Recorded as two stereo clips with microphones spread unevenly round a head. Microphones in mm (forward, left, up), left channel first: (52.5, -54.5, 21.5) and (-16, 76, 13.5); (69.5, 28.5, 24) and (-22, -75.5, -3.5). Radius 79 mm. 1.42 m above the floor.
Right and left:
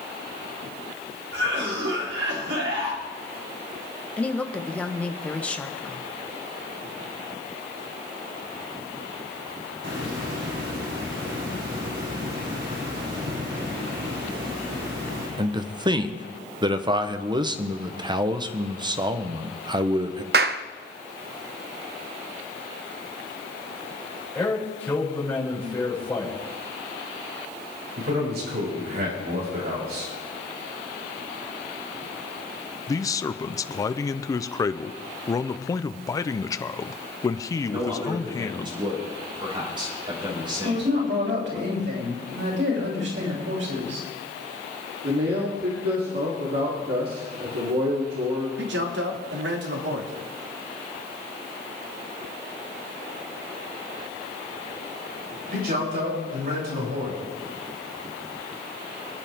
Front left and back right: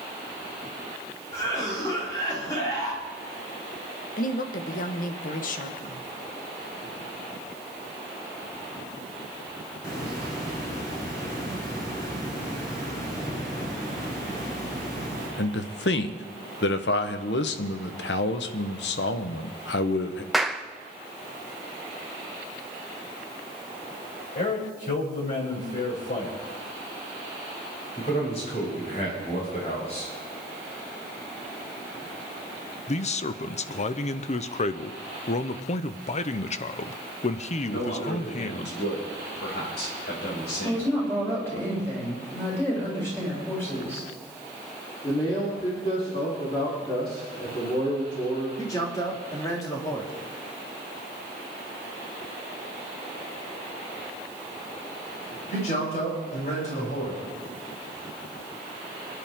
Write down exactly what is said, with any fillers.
And he looked at the young mate very sharply. And to think that if I had listened to the talisman of Solomon, I would have... Eric killed the men in fair fight. He put on his coat and hat and left the house. These serpents gliding into his cradle were on the point of biting the child when he, with his own hands, would perhaps have done the same. I was not brought up to anything. I did understand horses. The male picked us up about dusk at the royal door. We jumped up and ran to the horse. You jumped up and ran to the horse.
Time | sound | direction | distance
1.3 | a cough | 120° left | 3.5 m
4.2 | a woman speaking | 20° left | 1.5 m
9.8 | a hiss | 120° left | 3.5 m
15.4 | a man speaking | 55° left | 1.1 m
20.3 | a clap | 130° left | 0.7 m
24.4 | a man speaking | 20° left | 6.5 m
28.0 | a man speaking | 100° left | 7.5 m
32.9 | a man speaking | 5° left | 0.8 m
37.7 | a man speaking | 60° left | 6.5 m
40.6 | a woman speaking | 125° left | 6.5 m
45.0 | a man speaking | 110° left | 3.5 m
48.6 | a man speaking | 120° left | 2.5 m
55.5 | a man speaking | 95° left | 8 m